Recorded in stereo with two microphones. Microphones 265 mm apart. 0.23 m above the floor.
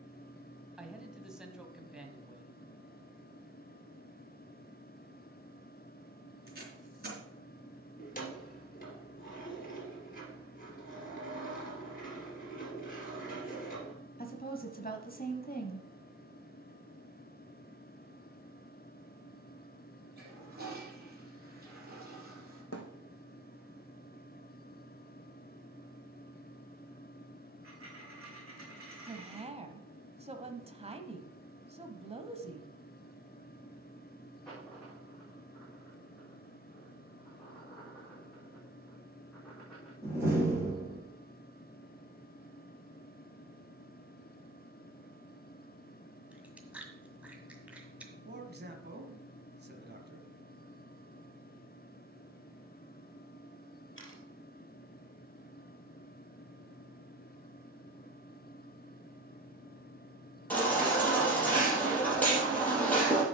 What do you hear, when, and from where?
0.8 s a man speaking: 5° right (ahead or behind), 1.4 m
6.5 s tape being pulled: 35° right (ahead or behind), 3.5 m
8.0 s keys jangling: 35° left (ahead or behind), 3 m
14.2 s a woman speaking: 35° left (ahead or behind), 1.1 m
20.2 s a toilet flushing: 35° right (ahead or behind), 4.5 m
22.7 s a thud: 65° left (ahead or behind), 1.4 m
27.6 s a dropped coin: 55° right (ahead or behind), 3 m
29.1 s a woman speaking: 25° right (ahead or behind), 1.1 m
34.5 s a dropped coin: 5° left (ahead or behind), 6 m
40.0 s a door slam: 10° right (ahead or behind), 5 m
46.3 s chewing: 5° right (ahead or behind), 1.7 m
48.2 s a man speaking: 40° right (ahead or behind), 1.5 m
54.0 s a camera shutter: 50° left (ahead or behind), 2.5 m
60.5 s a baby crying: 5° left (ahead or behind), 4 m